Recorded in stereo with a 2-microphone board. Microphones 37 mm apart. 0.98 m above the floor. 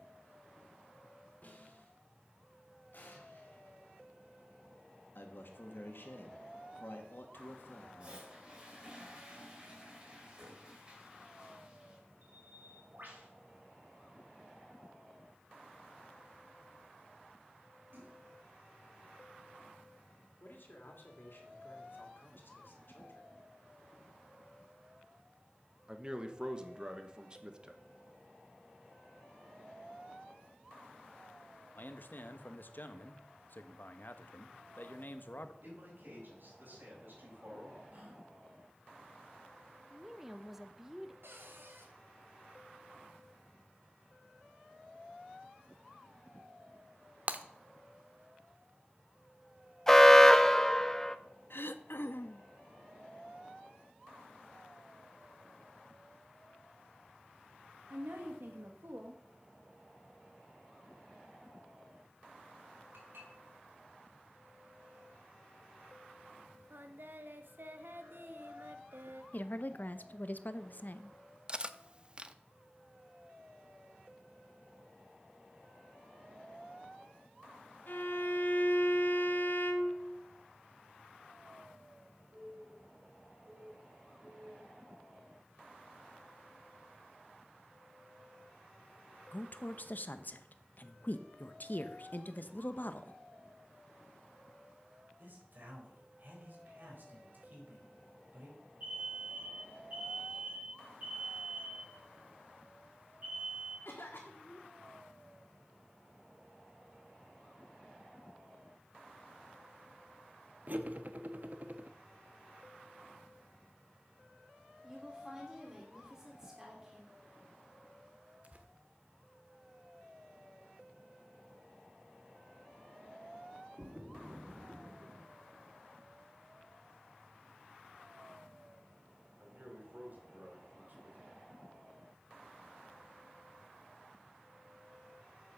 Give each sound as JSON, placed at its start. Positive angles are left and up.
{"t": 1.4, "sound": "a snare drum", "side_deg": 45, "distance_m": 2.0}
{"t": 2.9, "sound": "an explosion", "side_deg": 55, "distance_m": 3.0}
{"t": 5.2, "sound": "a man speaking", "side_deg": 65, "distance_m": 1.9}
{"t": 8.0, "sound": "a toilet flushing", "side_deg": -25, "distance_m": 4.0}
{"t": 12.2, "sound": "a bird", "side_deg": -60, "distance_m": 5.5}
{"t": 17.9, "sound": "a splash", "side_deg": -70, "distance_m": 5.5}
{"t": 20.4, "sound": "a man speaking", "side_deg": 65, "distance_m": 2.5}
{"t": 25.9, "sound": "a man speaking", "side_deg": -20, "distance_m": 1.2}
{"t": 31.8, "sound": "a man speaking", "side_deg": 55, "distance_m": 0.9}
{"t": 35.6, "sound": "a man speaking", "side_deg": -60, "distance_m": 5.0}
{"t": 37.9, "sound": "a gasp", "side_deg": -45, "distance_m": 6.0}
{"t": 39.9, "sound": "a woman speaking", "side_deg": -10, "distance_m": 0.8}
{"t": 41.2, "sound": "a cupboard door", "side_deg": -85, "distance_m": 2.5}
{"t": 47.3, "sound": "breaking glass", "side_deg": -45, "distance_m": 0.8}
{"t": 49.9, "sound": "an alarm", "side_deg": 10, "distance_m": 0.6}
{"t": 51.5, "sound": "throat clearing", "side_deg": 70, "distance_m": 0.7}
{"t": 57.9, "sound": "a woman speaking", "side_deg": -75, "distance_m": 1.1}
{"t": 62.9, "sound": "dishes clattering", "side_deg": -70, "distance_m": 5.0}
{"t": 66.7, "sound": "singing", "side_deg": -65, "distance_m": 0.9}
{"t": 69.3, "sound": "a woman speaking", "side_deg": 50, "distance_m": 0.7}
{"t": 71.5, "sound": "cutlery clinking", "side_deg": -25, "distance_m": 0.6}
{"t": 77.9, "sound": "a violin", "side_deg": 55, "distance_m": 1.3}
{"t": 82.3, "sound": "a bird", "side_deg": -35, "distance_m": 6.5}
{"t": 89.3, "sound": "a woman speaking", "side_deg": 50, "distance_m": 0.7}
{"t": 95.2, "sound": "a man speaking", "side_deg": -55, "distance_m": 4.0}
{"t": 98.8, "sound": "an alarm", "side_deg": -40, "distance_m": 6.5}
{"t": 103.8, "sound": "a cough", "side_deg": 85, "distance_m": 1.7}
{"t": 110.7, "sound": "cutlery clinking", "side_deg": -50, "distance_m": 0.7}
{"t": 114.8, "sound": "a woman speaking", "side_deg": -15, "distance_m": 3.0}
{"t": 118.4, "sound": "tearing paper", "side_deg": -40, "distance_m": 1.5}
{"t": 123.8, "sound": "a splash", "side_deg": -25, "distance_m": 1.5}
{"t": 129.4, "sound": "a man speaking", "side_deg": -50, "distance_m": 3.5}